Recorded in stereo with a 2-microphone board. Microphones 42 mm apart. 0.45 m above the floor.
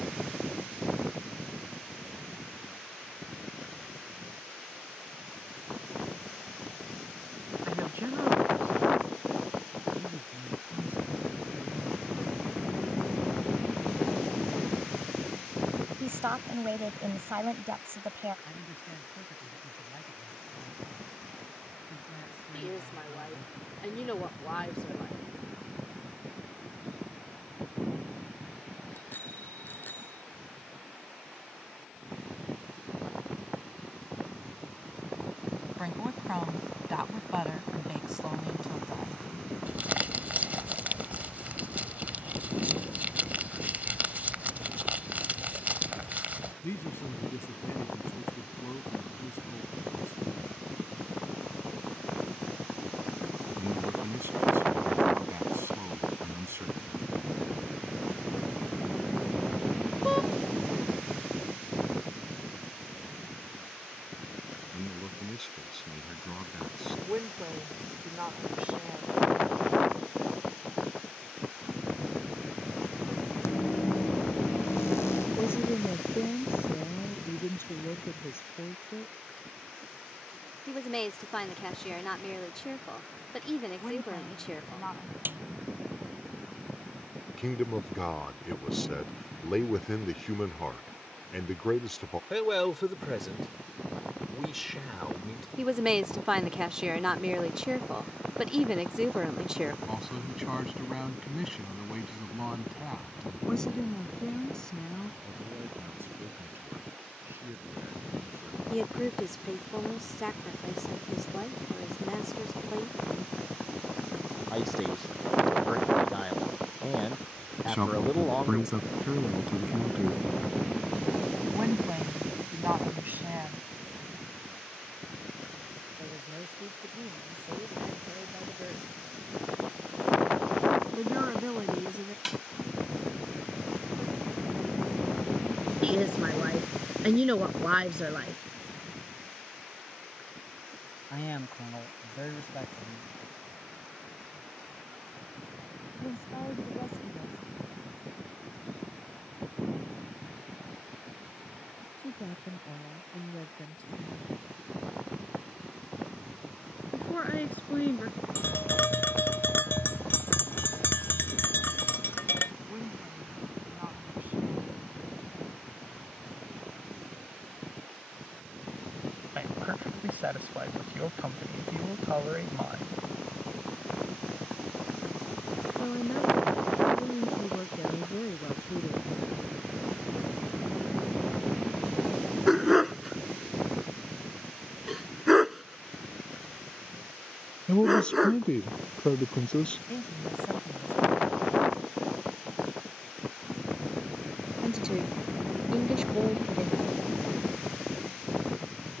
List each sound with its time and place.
7.7 s a man speaking: 60° right (ahead or behind)
10.0 s a man speaking: 45° right (ahead or behind)
16.0 s a woman speaking: 65° right (ahead or behind)
18.4 s a man speaking: 60° left (ahead or behind)
22.5 s a woman speaking: 25° left (ahead or behind)
28.9 s a bicycle bell: 50° left (ahead or behind)
35.8 s a woman speaking: 15° right (ahead or behind)
39.7 s crumpling: 40° right (ahead or behind)
46.6 s a man speaking: 75° left (ahead or behind)
53.6 s a man speaking: 75° right (ahead or behind)
60.0 s a car horn: centre (ahead or behind)
64.7 s a man speaking: 5° left (ahead or behind)
67.1 s a woman speaking: 30° right (ahead or behind)
73.4 s a microwave: 90° left
75.4 s a woman speaking: 65° left (ahead or behind)
80.7 s a woman speaking: 10° left (ahead or behind)
83.8 s a woman speaking: 10° left (ahead or behind)
85.2 s a snare drum: 55° right (ahead or behind)
87.4 s a man speaking: 5° left (ahead or behind)
92.3 s a man speaking: 5° right (ahead or behind)
95.6 s a woman speaking: 15° right (ahead or behind)
99.9 s a man speaking: 10° right (ahead or behind)
103.5 s a woman speaking: 15° left (ahead or behind)
105.2 s a man speaking: 65° right (ahead or behind)
108.7 s a woman speaking: 5° left (ahead or behind)
114.5 s a man speaking: 5° left (ahead or behind)
117.7 s a man speaking: 15° right (ahead or behind)
121.5 s a woman speaking: 50° right (ahead or behind)
126.0 s a man speaking: 40° right (ahead or behind)
130.9 s a woman speaking: 30° right (ahead or behind)
132.2 s a snare drum: 5° right (ahead or behind)
135.8 s a woman speaking: 25° right (ahead or behind)
141.1 s a man speaking: 50° left (ahead or behind)
146.0 s a woman speaking: 75° left (ahead or behind)
152.0 s a woman speaking: 35° left (ahead or behind)
156.9 s a woman speaking: 45° left (ahead or behind)
158.3 s tapping: 60° left (ahead or behind)
162.7 s a woman speaking: 45° right (ahead or behind)
169.3 s a man speaking: 45° right (ahead or behind)
175.8 s a woman speaking: 80° left
182.5 s a dog barking: 5° right (ahead or behind)
187.7 s a man speaking: 25° left (ahead or behind)
189.9 s a woman speaking: 65° left (ahead or behind)
194.6 s a woman speaking: 20° right (ahead or behind)